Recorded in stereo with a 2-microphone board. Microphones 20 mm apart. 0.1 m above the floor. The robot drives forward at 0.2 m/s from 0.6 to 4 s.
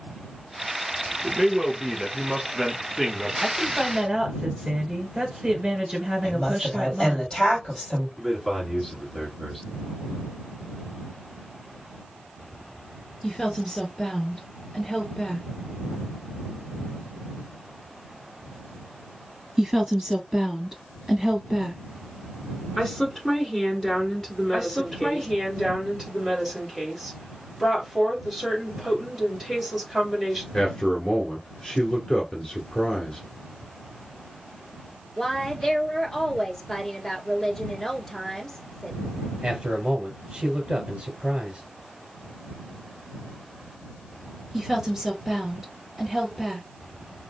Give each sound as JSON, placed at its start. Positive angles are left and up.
{"t": 1.2, "sound": "a man speaking", "side_deg": -10, "distance_m": 1.2}
{"t": 3.4, "sound": "a woman speaking", "side_deg": -25, "distance_m": 1.5}
{"t": 6.2, "sound": "a woman speaking", "side_deg": 25, "distance_m": 3.0}
{"t": 8.2, "sound": "a man speaking", "side_deg": 5, "distance_m": 3.0}
{"t": 13.2, "sound": "a woman speaking", "side_deg": 30, "distance_m": 2.0}
{"t": 19.6, "sound": "a woman speaking", "side_deg": -20, "distance_m": 1.2}
{"t": 22.8, "sound": "a woman speaking", "side_deg": 15, "distance_m": 1.2}
{"t": 24.5, "sound": "a woman speaking", "side_deg": 5, "distance_m": 2.5}
{"t": 30.5, "sound": "a man speaking", "side_deg": 20, "distance_m": 1.2}
{"t": 35.2, "sound": "a woman speaking", "side_deg": 20, "distance_m": 1.4}
{"t": 39.4, "sound": "a man speaking", "side_deg": -30, "distance_m": 1.4}
{"t": 44.5, "sound": "a woman speaking", "side_deg": -15, "distance_m": 2.0}